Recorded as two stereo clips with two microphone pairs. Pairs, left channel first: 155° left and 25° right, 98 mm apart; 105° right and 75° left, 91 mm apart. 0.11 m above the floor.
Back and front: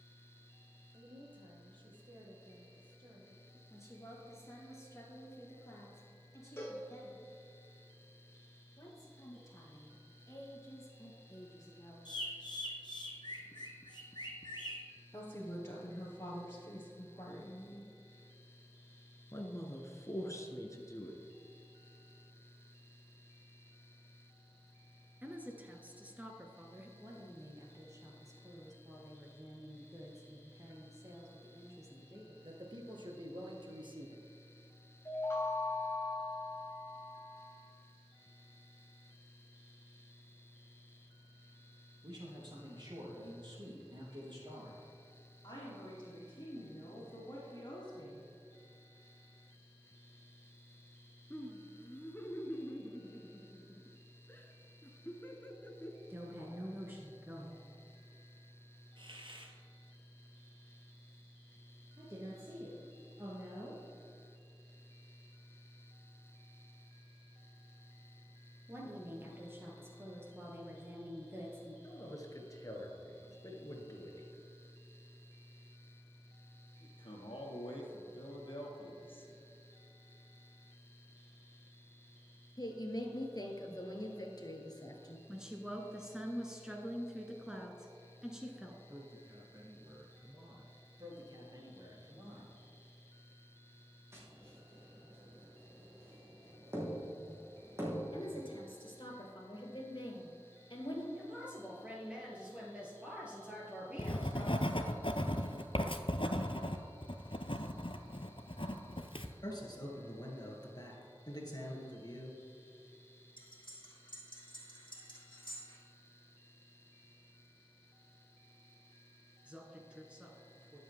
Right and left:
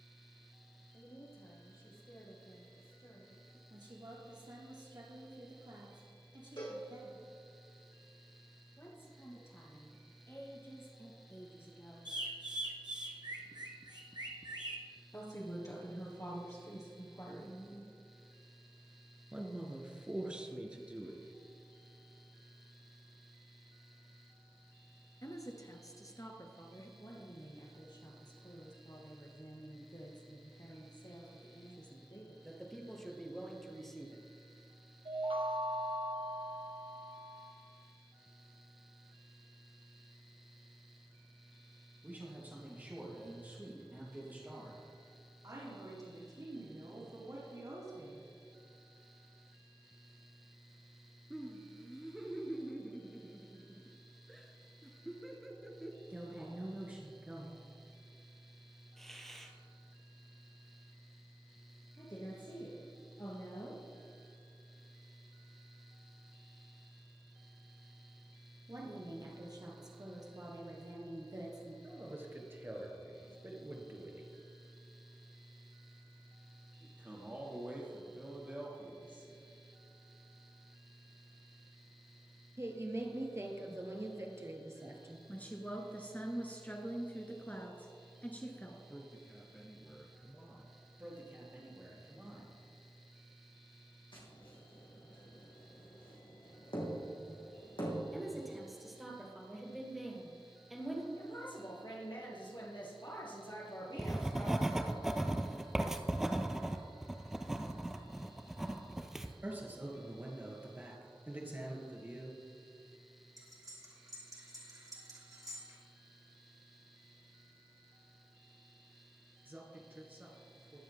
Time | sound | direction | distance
0.9 | a woman speaking | 55° right | 3 m
3.7 | a woman speaking | 100° left | 3 m
6.6 | a cowbell | 140° right | 3 m
8.8 | a woman speaking | 160° right | 2.5 m
12.1 | a bird | 115° left | 1.3 m
15.1 | a woman speaking | 150° right | 2 m
19.3 | a man speaking | 145° left | 1.2 m
25.2 | a woman speaking | 90° right | 1.4 m
27.0 | a woman speaking | 75° right | 2.5 m
32.4 | a man speaking | 20° right | 1.7 m
35.0 | a chime | 95° left | 2 m
42.0 | a man speaking | 5° left | 3.5 m
45.4 | a woman speaking | 110° left | 4 m
51.3 | laughter | 165° left | 1.1 m
56.1 | a woman speaking | 15° left | 1.7 m
59.0 | a hiss | 20° right | 1.5 m
62.0 | a woman speaking | 70° right | 2.5 m
68.7 | a woman speaking | 40° left | 2 m
71.8 | a man speaking | 130° left | 1.7 m
76.8 | a man speaking | 145° left | 2.5 m
82.6 | a woman speaking | 125° left | 1.7 m
85.3 | a woman speaking | 90° right | 1.0 m
88.9 | a man speaking | 35° right | 1.3 m
91.0 | a man speaking | 10° left | 3 m
94.1 | tapping | 85° right | 3.5 m
98.1 | a woman speaking | 165° left | 2.5 m
101.2 | a woman speaking | 100° right | 2 m
104.0 | writing | 160° left | 0.7 m
109.4 | a man speaking | 140° left | 2 m
113.4 | cutlery clinking | 120° left | 3 m
119.5 | a man speaking | 35° left | 1.5 m